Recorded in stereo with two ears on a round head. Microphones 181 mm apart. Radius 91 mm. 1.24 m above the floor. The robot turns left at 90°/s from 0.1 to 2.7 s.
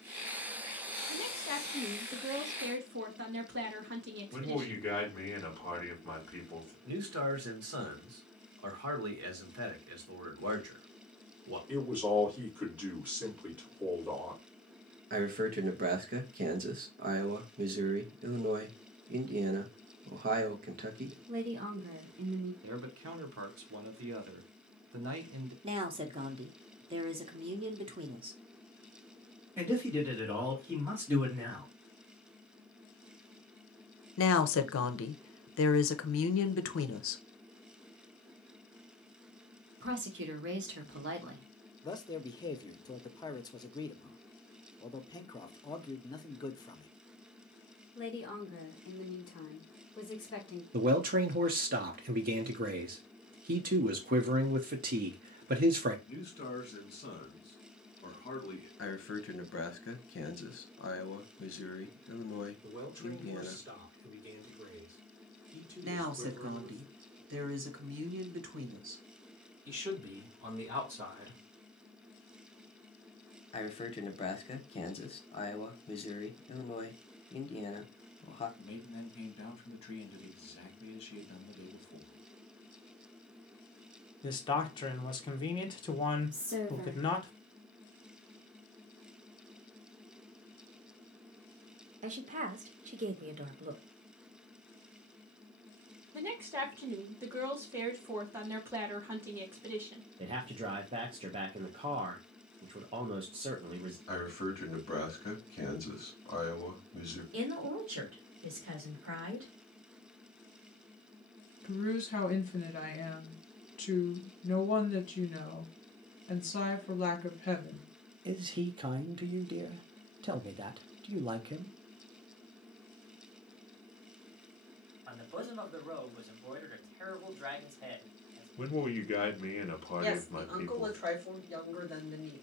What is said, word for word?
The next afternoon, the girls fared forth on their platter hunting expedition. When will you guide me and a party of my people? New stars and suns are hardly as emphatic as the word larger. What? It was all he could do, simply to hold on. I refer to Nebraska, Kansas, Iowa, Missouri, Illinois, Indiana, Ohio, Kentucky. Lady Ongar in the new. They are but counterparts one of the other. The night and... Now, said Gandhi, there is a communion between us. And if he did it at all, he must do it now. Now, said Gandhi, there is a communion between us. Prosecutor raised her politely. Thus their behavior toward the pirates was agreed upon, although Pencroft augured nothing good from it. Lady Ongar, in the meantime, was expecting... The well-trained horse stopped and began to graze. He, too, was quivering with fatigue, but his friend... New stars and suns are hardly... I refer to Nebraska, Kansas, Iowa, Missouri, Illinois, the well-trained Indiana. Horse stopped and began to graze. He, too, now, said Gandhi, there is a communion between us. He should be on the outside. I refer to Nebraska, Kansas, Iowa, Missouri, Illinois, Indiana, Ohio. The maiden then came down from the tree and did exactly as she had done the day before. This doctrine was convenient to one Server. who could not... As she passed, she gave me a dark look. The next afternoon, the girls fared forth on their platter hunting expedition. They'd have to drive Baxter back in the car, which would almost certainly... Res- I refer to Nebraska, Kansas, Iowa, Missouri... In the orchard, his cousin cried. Peruse how infinite I am, to no one that you know, and sigh for lack of heaven. Is he kind to you, dear? Tell me that. Do you like him? On the bosom of the robe was embroidered a terrible dragon's head. When will you guide me in a party yes, of my people? Yes, the uncle a trifle younger than the niece.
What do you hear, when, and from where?
1.1 s a woman speaking: 90° left, 1.0 m; by 4.9 s 55° right, 1.0 m
4.3 s a man speaking: 10° left (ahead or behind), 2.5 m
6.8 s a man speaking: 90° right, 1.2 m
11.7 s a man speaking: 10° right (ahead or behind), 2 m
15.1 s a man speaking: 45° right (ahead or behind), 0.9 m
21.3 s a woman speaking: 40° right (ahead or behind), 0.7 m
22.6 s a man speaking: 75° right (ahead or behind), 0.8 m
25.6 s a woman speaking: 30° right (ahead or behind), 0.5 m
29.6 s a man speaking: 10° right (ahead or behind), 1.8 m
34.2 s a woman speaking: 70° left (ahead or behind), 0.6 m
39.8 s a woman speaking: 60° right (ahead or behind), 1.0 m
41.8 s a man speaking: 20° left (ahead or behind), 0.6 m
48.0 s a woman speaking: 25° left (ahead or behind), 2 m
50.7 s a man speaking: 45° right (ahead or behind), 0.5 m
56.1 s a man speaking: 30° left (ahead or behind), 2 m
58.8 s a man speaking: 65° left (ahead or behind), 0.8 m
62.6 s a man speaking: 15° right (ahead or behind), 2.5 m
65.8 s a woman speaking: 65° right (ahead or behind), 1.1 m
69.7 s a man speaking: 10° right (ahead or behind), 3 m
73.5 s a man speaking: 30° left (ahead or behind), 0.8 m
78.6 s a man speaking: 30° left (ahead or behind), 1.6 m
84.2 s a man speaking: 25° left (ahead or behind), 0.8 m
86.3 s a woman speaking: 40° right (ahead or behind), 1.4 m
92.0 s a woman speaking: 35° right (ahead or behind), 0.7 m
96.1 s a woman speaking: 10° right (ahead or behind), 1.1 m
100.2 s a man speaking: 25° right (ahead or behind), 0.6 m
104.1 s a man speaking: 20° left (ahead or behind), 2.5 m
107.3 s a woman speaking: 70° right (ahead or behind), 1.4 m
111.6 s a woman speaking: 40° left (ahead or behind), 1.3 m
118.2 s a man speaking: 25° right (ahead or behind), 0.5 m
125.1 s a man speaking: 10° right (ahead or behind), 3 m
128.6 s a man speaking: 35° left (ahead or behind), 1.0 m
130.0 s a woman speaking: 15° right (ahead or behind), 2.5 m